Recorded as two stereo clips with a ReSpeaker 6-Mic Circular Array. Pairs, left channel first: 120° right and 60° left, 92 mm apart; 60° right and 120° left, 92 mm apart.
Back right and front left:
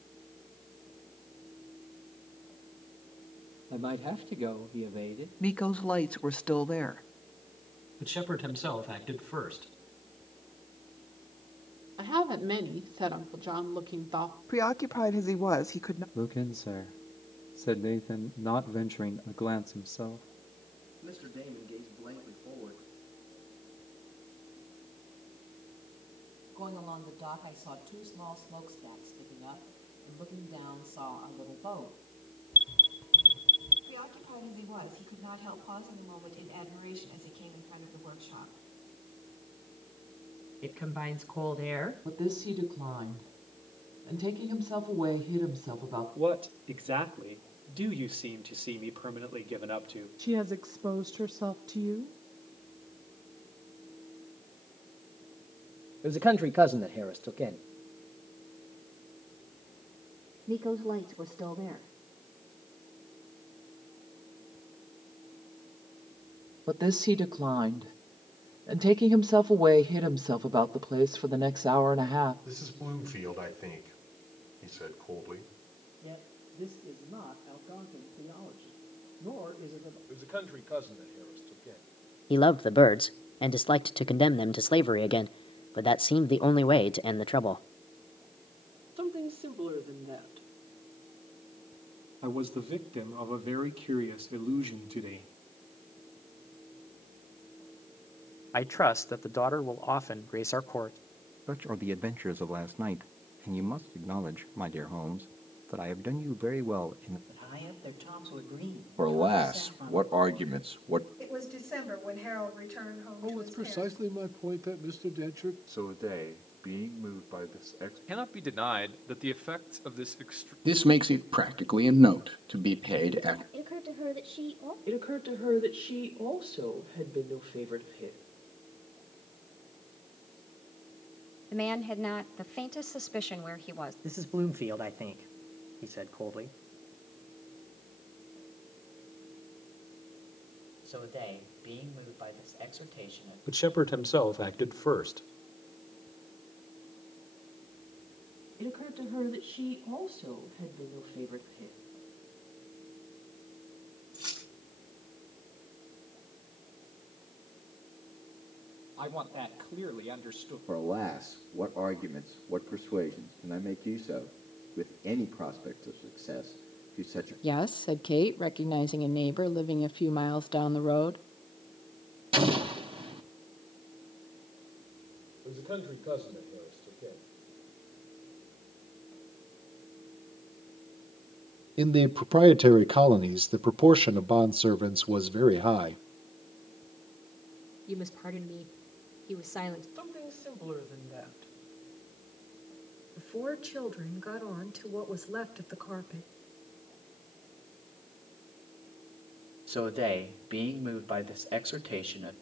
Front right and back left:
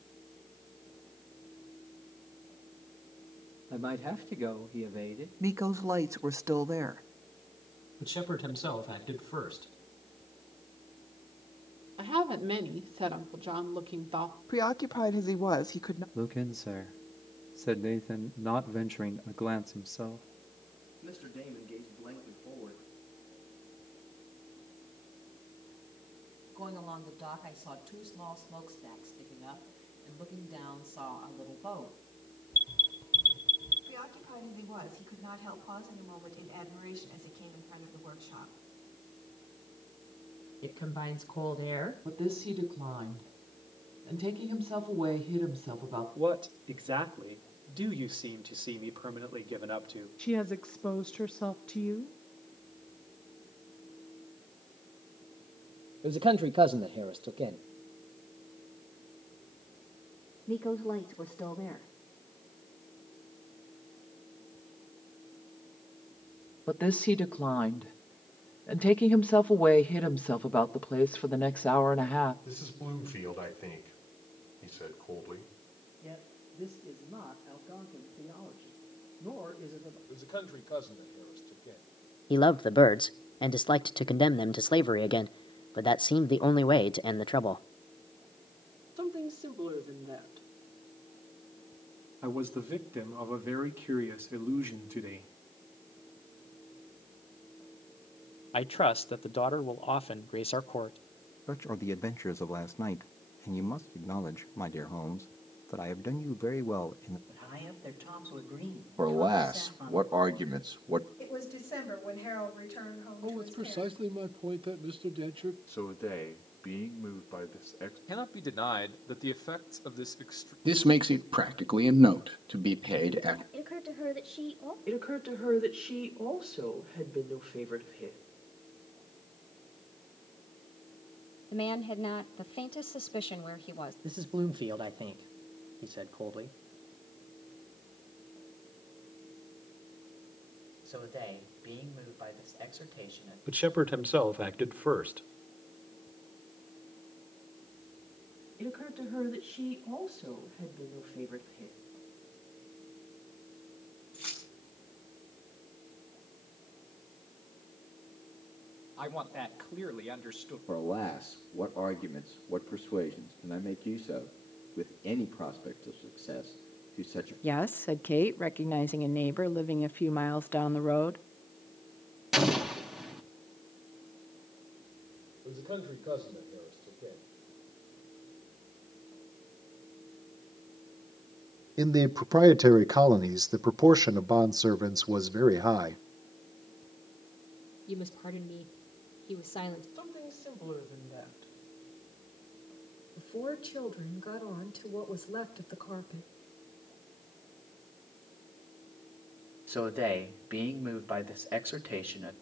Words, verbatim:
I might have to go, he evaded. Miko's lights were still there. But Shepard himself acted first. I haven't many, said Uncle John, looking thoughtful. Preoccupied as he was, he could not... Look in, sir, said Nathan, not venturing a glance himself. Mister Damon gazed blankly forward. Going along the dock, I saw two small smokestacks sticking up, and looking down, saw a little boat. Preoccupied as he was, he could not help pausing a moment in admiration as he came in front of the workshop. It combines cold air. But this he declined, and taking himself away, hid himself about... What, exactly, do you seem to see me permanently given up to? She has exposed herself to you? It was a country cousin that Harris took in. Miko's lights were still there. But this he declined, and taking himself away, hid himself about the place for the next hour and a half. This is Bloomfield, I think, he said coldly. Yet this is not Algonquin theology, nor is it... A... It was a country cousin that Harris took in. He loved the birds, and disliked to condemn them to slavery again, but that seemed the only way to end the trouble. Something simpler than that. I was the victim of a very curious illusion today. I trust that the daughter will often grace our court. Such are the adventures of last night, and you must acknowledge, my dear Holmes, that I have done you very well in the... But high up their tops were green. For alas, what arguments, what... It was December when Harold returned home. Oh, it's precisely my point that Mister Denchard... So they, being moved by this ex... cannot be denied that the effects of this extreme... This makes it practically a note to be paid at... It occurred to her that she... Also... It occurred to her that she also had been no favorite of his. The man had not the faintest suspicion where he was. This is Bloomfield, I think, he said coldly. So they, being moved by this exhortation... Of... But Shepard himself acted first. It occurred to her that she also had been no favorite of his. I want that clearly understood. For alas, what arguments, what persuasions can I make use of, with any prospect of success, to such a... Yes, said Kate, recognizing a neighbor living a few miles down the road. It was a country cousin that Harris took in. In the proprietary colonies, the proportion of bond servants was very high. You must pardon me. He was silent. Something simpler than that. The four children got on to what was left of the carpet. So they, being moved by this exhortation of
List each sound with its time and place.
3.7 s a man speaking: 60° left, 1.9 m
5.4 s a woman speaking: 165° left, 0.7 m
8.0 s a man speaking: 15° right, 5 m
12.0 s a woman speaking: 95° left, 1.6 m
14.5 s a woman speaking: 80° right, 0.5 m
16.1 s a man speaking: 150° right, 0.6 m
21.0 s a man speaking: 25° left, 9.5 m
26.6 s a woman speaking: 40° left, 9.5 m
32.5 s an alarm: 15° right, 2.5 m
33.9 s a woman speaking: 70° left, 7.5 m
40.6 s a woman speaking: 15° right, 4.5 m
42.0 s a woman speaking: 90° left, 3 m
46.1 s a man speaking: 85° left, 1.6 m
50.2 s a woman speaking: 20° left, 0.9 m
56.0 s a man speaking: 125° left, 0.6 m
60.5 s a woman speaking: 15° left, 1.7 m
66.7 s a woman speaking: 15° left, 1.1 m
72.5 s a man speaking: 5° left, 5.5 m
76.0 s a man speaking: 45° left, 5.5 m
80.1 s a man speaking: 10° right, 2.5 m
82.3 s a man speaking: 95° right, 0.5 m
89.0 s a woman speaking: 80° left, 2.5 m
92.2 s a man speaking: 55° left, 2.5 m
98.5 s a man speaking: 60° right, 0.6 m
101.5 s a man speaking: 5° right, 0.7 m
107.3 s a man speaking: 55° left, 7 m
109.0 s a man speaking: 75° left, 1.1 m
111.2 s a woman speaking: straight ahead, 8 m
113.2 s a man speaking: 110° left, 1.1 m
115.7 s a man speaking: 5° left, 1.3 m
118.1 s a man speaking: 15° right, 0.9 m
120.7 s a man speaking: 90° left, 1.1 m
123.5 s a woman speaking: 35° left, 2 m
124.9 s a woman speaking: 40° left, 4.5 m
131.5 s a woman speaking: 35° right, 1.5 m
134.0 s a man speaking: 115° left, 1.0 m
140.8 s a man speaking: 70° left, 4.5 m
143.5 s a man speaking: 165° right, 1.0 m
148.6 s a woman speaking: 40° left, 6.5 m
154.1 s keys jangling: 20° left, 7.5 m
159.0 s a man speaking: 35° left, 2.0 m
160.7 s a man speaking: 5° left, 1.8 m
167.4 s a woman speaking: 125° right, 0.6 m
172.3 s an explosion: 35° left, 1.2 m
175.4 s a man speaking: 80° left, 3.5 m
181.8 s a man speaking: 75° left, 0.7 m
187.9 s a woman speaking: 25° right, 1.3 m
189.9 s a woman speaking: 5° right, 5.5 m
193.2 s a woman speaking: 20° right, 4 m
199.7 s a man speaking: 50° left, 2.5 m